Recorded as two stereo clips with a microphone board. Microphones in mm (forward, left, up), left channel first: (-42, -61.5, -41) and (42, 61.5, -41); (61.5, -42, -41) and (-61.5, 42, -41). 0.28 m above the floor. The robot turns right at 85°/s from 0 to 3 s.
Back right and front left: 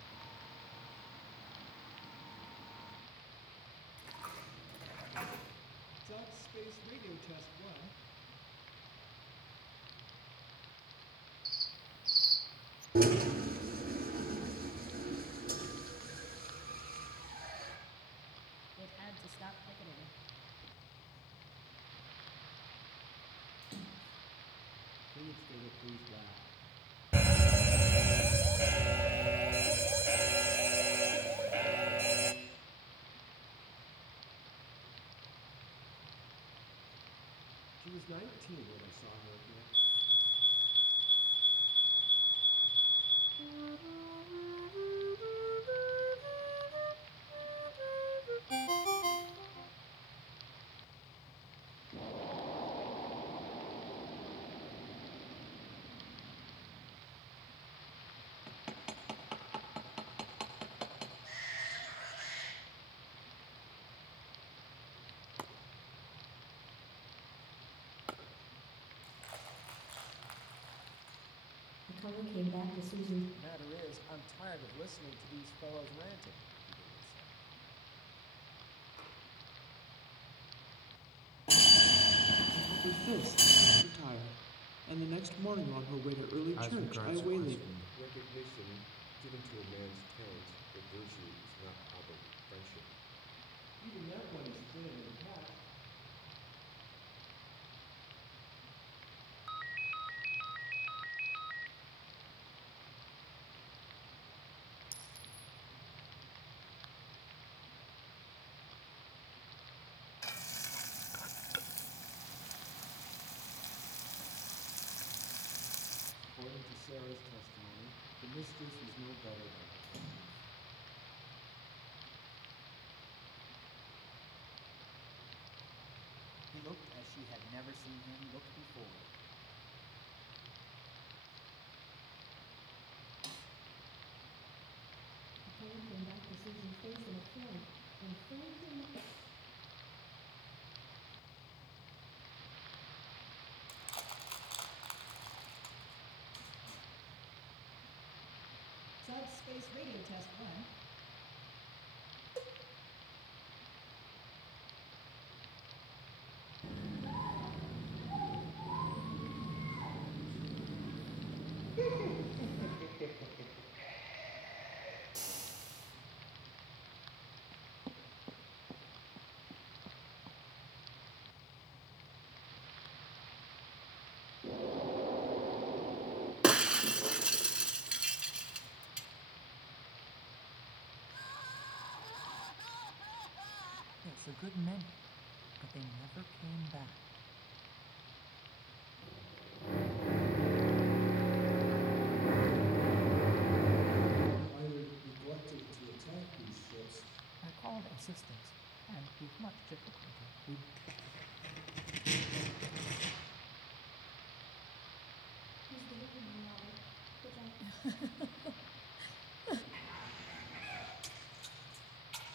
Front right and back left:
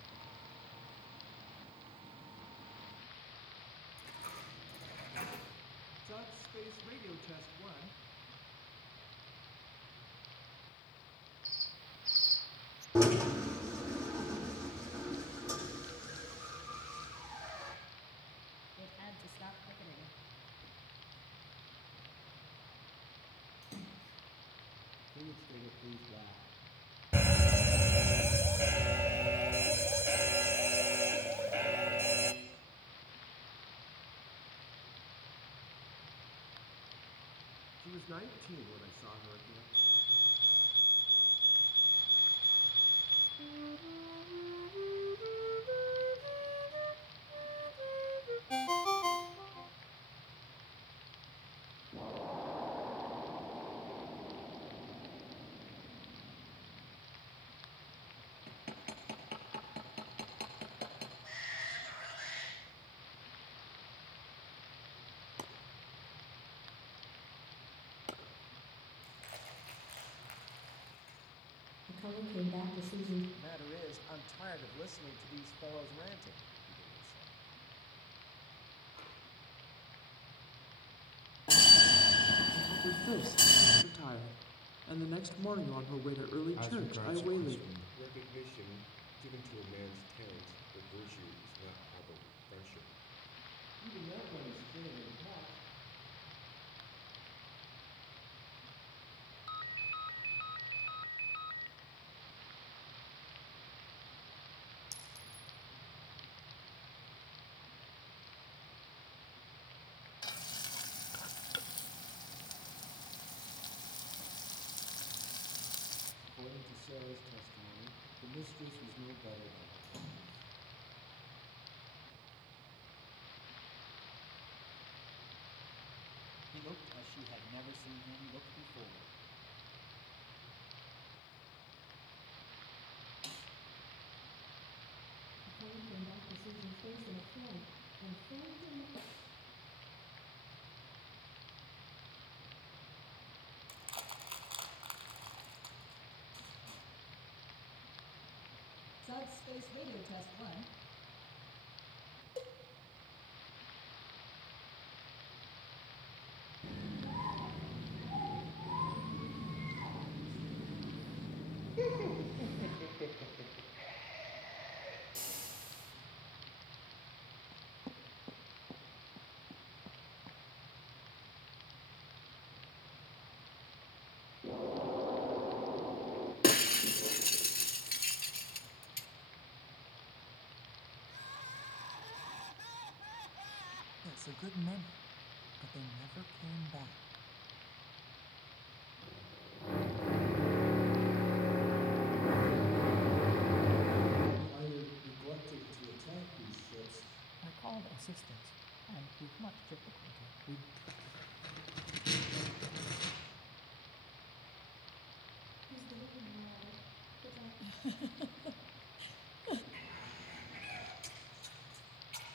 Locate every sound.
4.0 s a dropped coin: 140° left, 8 m
6.0 s a woman speaking: 140° right, 2.5 m
11.4 s a bird: 110° left, 0.7 m
12.9 s a drill: 75° left, 5.5 m
18.8 s a woman speaking: 75° right, 2.5 m
20.6 s knocking: 70° right, 2.5 m
23.6 s a splash: 105° left, 2.5 m
25.0 s a man speaking: 105° left, 4 m
27.1 s a fire alarm: 100° left, 1.9 m
37.8 s a man speaking: 135° right, 2.5 m
39.7 s a fire alarm: 20° left, 2.5 m
43.4 s a flute: 105° left, 0.5 m
48.5 s a ringtone: 115° right, 0.7 m
51.9 s an explosion: 130° right, 0.8 m
58.5 s hammering: 140° left, 3 m
61.2 s a shout: 120° right, 9.5 m
65.4 s chopping: 135° left, 1.5 m
69.0 s crushing: 160° left, 8 m
71.9 s a woman speaking: 145° right, 9.5 m
73.3 s a man speaking: 90° right, 1.4 m
79.0 s tapping: 165° right, 8.5 m
81.5 s a bell: 85° right, 0.5 m
82.8 s a woman speaking: 20° left, 2.5 m
86.6 s a man speaking: 70° right, 2 m
88.0 s a man speaking: 75° right, 4.5 m
93.8 s a man speaking: 155° right, 7.5 m
99.5 s a ringtone: 30° right, 0.6 m
104.9 s a clink: 145° right, 4 m
110.2 s frying: 70° right, 0.8 m
116.2 s a man speaking: 175° left, 2 m
119.8 s a splash: 100° left, 5.5 m
126.5 s a man speaking: 110° left, 1.8 m
133.2 s a snare drum: 110° left, 1.7 m
135.5 s a woman speaking: 125° left, 4.5 m
138.9 s a snare drum: 90° right, 5 m
143.7 s crushing: 170° right, 2 m
149.0 s a woman speaking: 20° left, 2.5 m
152.4 s a cowbell: 60° right, 1.6 m
156.6 s a scream: straight behind, 2.5 m
161.8 s laughter: 120° right, 5.5 m
165.2 s frying: 120° left, 6.5 m
167.5 s knocking: 105° left, 1.5 m
174.4 s an explosion: 95° left, 4.5 m
176.4 s breaking glass: 30° right, 0.9 m
181.1 s crying: straight behind, 0.8 m
184.0 s a woman speaking: 110° left, 1.0 m
189.0 s a drill: 110° right, 9.5 m
194.4 s a man speaking: 140° right, 9.5 m
197.4 s a woman speaking: 75° right, 1.1 m
200.8 s tearing paper: 95° right, 4 m
205.7 s a woman speaking: straight behind, 8.5 m
207.6 s a giggle: 70° right, 0.9 m
209.7 s a bird: 140° left, 7 m
211.0 s a splash: 145° left, 8.5 m